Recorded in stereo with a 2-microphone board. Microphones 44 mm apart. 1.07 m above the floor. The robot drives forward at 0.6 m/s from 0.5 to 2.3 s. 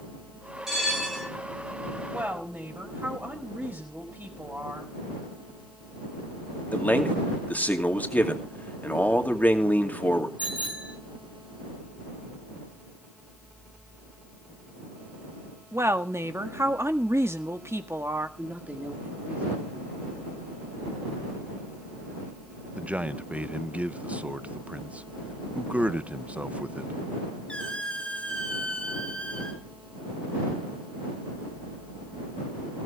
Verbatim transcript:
Well, neighbor, how unreasonable people are. At length, the signal was given, and all the ring leaned forward. Well, neighbor, how unreasonable people are. Nothing else. The giant bade him give the sword to the prince, who girded himself with it.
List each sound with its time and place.
0.7 s a bell: 10° right (ahead or behind), 9 m
2.1 s a woman speaking: 55° right (ahead or behind), 4 m
6.7 s a man speaking: 40° left (ahead or behind), 2.5 m
10.4 s a bicycle bell: 30° right (ahead or behind), 7.5 m
15.7 s a woman speaking: 80° right, 1.5 m
18.4 s a man speaking: 35° right (ahead or behind), 2 m
22.8 s a man speaking: 30° right (ahead or behind), 0.7 m
27.5 s a squeak: 20° left (ahead or behind), 2 m